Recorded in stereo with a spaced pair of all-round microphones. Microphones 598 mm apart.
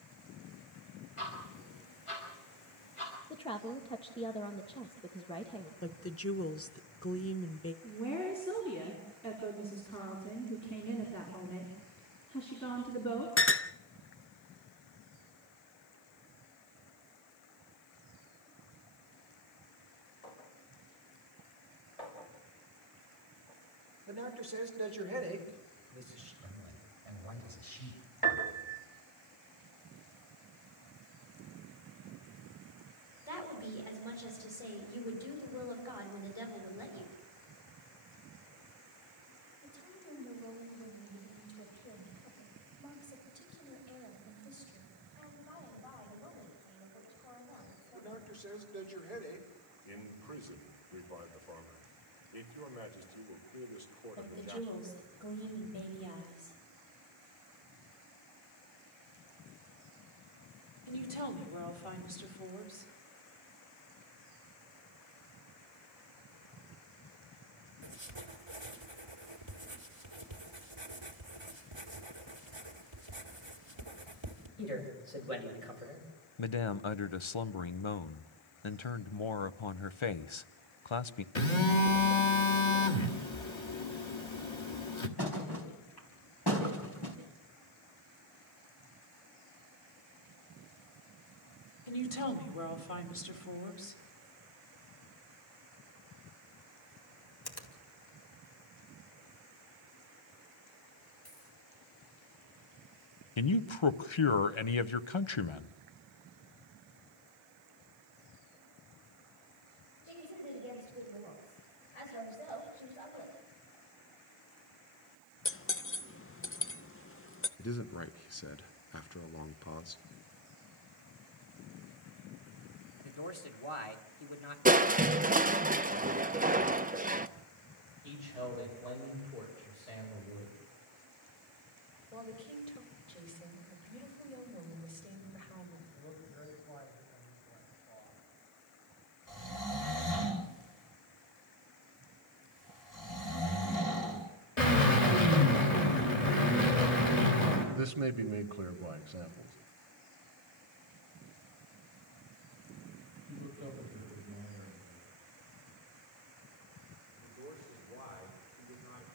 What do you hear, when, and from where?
1.2 s ticking: 55° left (ahead or behind), 7.5 m
3.3 s a woman speaking: 10° left (ahead or behind), 1.7 m
5.8 s a woman speaking: 25° left (ahead or behind), 1.0 m
7.8 s a woman speaking: 10° left (ahead or behind), 5 m
13.4 s a clink: 20° left (ahead or behind), 0.7 m
20.2 s a clink: 80° left, 5.5 m
24.1 s a man speaking: 40° left (ahead or behind), 6.5 m
26.4 s a man speaking: 75° left (ahead or behind), 9.5 m
28.2 s a piano: 15° left (ahead or behind), 3.5 m
33.3 s a woman speaking: 65° left (ahead or behind), 6 m
39.6 s a woman speaking: 25° left (ahead or behind), 7.5 m
45.2 s a woman speaking: 65° left (ahead or behind), 8 m
47.9 s a man speaking: 90° left, 5 m
49.9 s a man speaking: 75° left (ahead or behind), 3 m
54.2 s a woman speaking: 65° left (ahead or behind), 5 m
60.9 s a woman speaking: 55° left (ahead or behind), 4.5 m
67.8 s writing: 45° right (ahead or behind), 1.8 m
74.6 s a man speaking: 70° left (ahead or behind), 7 m
76.4 s a man speaking: 55° left (ahead or behind), 0.7 m
81.3 s a phone buzzing: 50° left (ahead or behind), 1.8 m
85.2 s a thud: 40° left (ahead or behind), 4 m
91.9 s a woman speaking: 60° left (ahead or behind), 2.5 m
97.5 s a finger snap: 40° left (ahead or behind), 2.5 m
101.2 s a dropped coin: 65° left (ahead or behind), 7.5 m
103.4 s a man speaking: 50° left (ahead or behind), 0.8 m
110.0 s a woman speaking: 55° left (ahead or behind), 8.5 m
115.5 s cutlery clinking: 25° left (ahead or behind), 0.6 m
117.6 s a man speaking: 25° left (ahead or behind), 0.9 m
123.0 s a man speaking: 55° left (ahead or behind), 2.0 m
124.7 s crushing: 15° right (ahead or behind), 0.6 m
128.0 s a man speaking: 85° left, 5 m
132.1 s a woman speaking: 80° left, 6 m
135.9 s a man speaking: 25° left (ahead or behind), 8 m
139.3 s snoring: 30° left (ahead or behind), 7.5 m
144.6 s a drill: 80° left, 5.5 m
147.8 s a man speaking: 65° right (ahead or behind), 1.1 m
153.3 s a man speaking: 50° left (ahead or behind), 9 m
157.2 s a man speaking: 90° left, 5 m